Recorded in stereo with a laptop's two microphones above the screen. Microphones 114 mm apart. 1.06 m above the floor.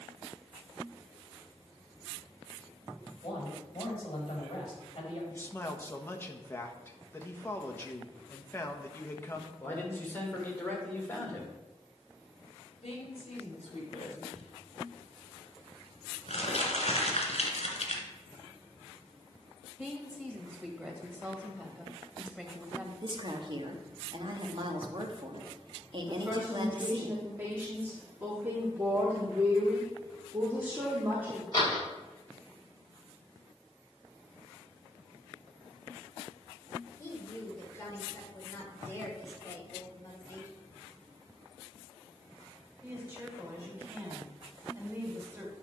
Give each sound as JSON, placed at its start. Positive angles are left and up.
{"t": 3.2, "sound": "a man speaking", "side_deg": 45, "distance_m": 5.0}
{"t": 5.3, "sound": "a man speaking", "side_deg": 20, "distance_m": 1.4}
{"t": 9.6, "sound": "a man speaking", "side_deg": 20, "distance_m": 3.5}
{"t": 12.8, "sound": "a woman speaking", "side_deg": 60, "distance_m": 4.0}
{"t": 14.3, "sound": "crumpling", "side_deg": 70, "distance_m": 2.0}
{"t": 19.8, "sound": "a woman speaking", "side_deg": -15, "distance_m": 1.4}
{"t": 23.0, "sound": "a woman speaking", "side_deg": -45, "distance_m": 1.7}
{"t": 26.1, "sound": "a woman speaking", "side_deg": -15, "distance_m": 3.0}
{"t": 31.5, "sound": "a door slam", "side_deg": 35, "distance_m": 4.5}
{"t": 37.0, "sound": "a woman speaking", "side_deg": 25, "distance_m": 3.0}
{"t": 42.8, "sound": "a woman speaking", "side_deg": -20, "distance_m": 3.5}